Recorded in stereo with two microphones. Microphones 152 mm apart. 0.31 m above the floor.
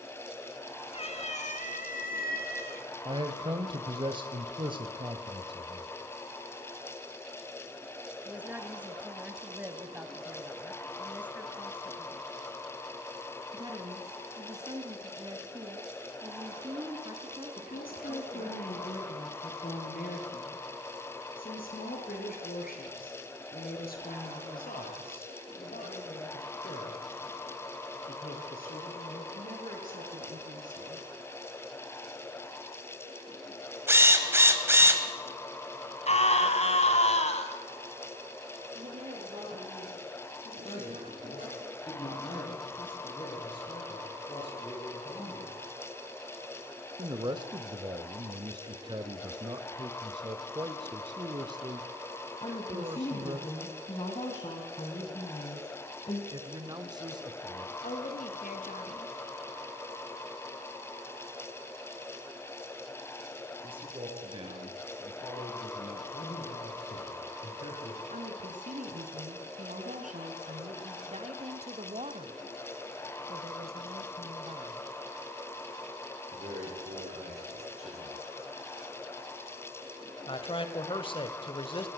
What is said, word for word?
I have come to possess implicit confidence in her. It was not easy to learn to live without the grandmother, and miss her constantly. Veterans, a descendant of Lord Pierce, was an Athenian architect. The peacetime Caribbean boardwalk had gone marathon. Some small British warships were near the scramble resides, but they were not secure, because the Soviet never accepted intimacy. In the rest of the volume, where Mister Tabby does not take himself quite so seriously, there are some reveries, Jean Valjean finally marries, and it renounces authority. Oh, wouldn't you care, Johnny? As he walked down, the followed with an on the preceding evening, Jean Valjean finally dived into the water, for there was night nearby. Very poor coincidence, Chisholm. I tried for her sake to resist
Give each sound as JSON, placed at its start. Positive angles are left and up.
{"t": 0.9, "sound": "a cat meowing", "side_deg": 40, "distance_m": 2.0}
{"t": 3.0, "sound": "a man speaking", "side_deg": -35, "distance_m": 1.3}
{"t": 8.2, "sound": "a woman speaking", "side_deg": -10, "distance_m": 1.7}
{"t": 13.5, "sound": "a woman speaking", "side_deg": -25, "distance_m": 3.5}
{"t": 17.6, "sound": "a woman speaking", "side_deg": 75, "distance_m": 5.5}
{"t": 24.5, "sound": "a man speaking", "side_deg": 75, "distance_m": 6.5}
{"t": 29.4, "sound": "a woman speaking", "side_deg": -65, "distance_m": 4.5}
{"t": 33.9, "sound": "a drill", "side_deg": -15, "distance_m": 1.9}
{"t": 36.1, "sound": "a scream", "side_deg": 45, "distance_m": 2.5}
{"t": 38.8, "sound": "a woman speaking", "side_deg": -45, "distance_m": 8.0}
{"t": 40.6, "sound": "a man speaking", "side_deg": 30, "distance_m": 8.5}
{"t": 47.0, "sound": "a man speaking", "side_deg": -30, "distance_m": 1.1}
{"t": 52.4, "sound": "a woman speaking", "side_deg": 40, "distance_m": 3.0}
{"t": 56.3, "sound": "a man speaking", "side_deg": -30, "distance_m": 1.1}
{"t": 57.8, "sound": "a woman speaking", "side_deg": 65, "distance_m": 2.5}
{"t": 63.6, "sound": "a man speaking", "side_deg": -35, "distance_m": 5.5}
{"t": 66.1, "sound": "a man speaking", "side_deg": 75, "distance_m": 4.5}
{"t": 68.1, "sound": "a woman speaking", "side_deg": -60, "distance_m": 3.5}
{"t": 71.1, "sound": "a woman speaking", "side_deg": -45, "distance_m": 1.4}
{"t": 76.3, "sound": "a man speaking", "side_deg": -45, "distance_m": 7.0}
{"t": 80.3, "sound": "a man speaking", "side_deg": 35, "distance_m": 1.3}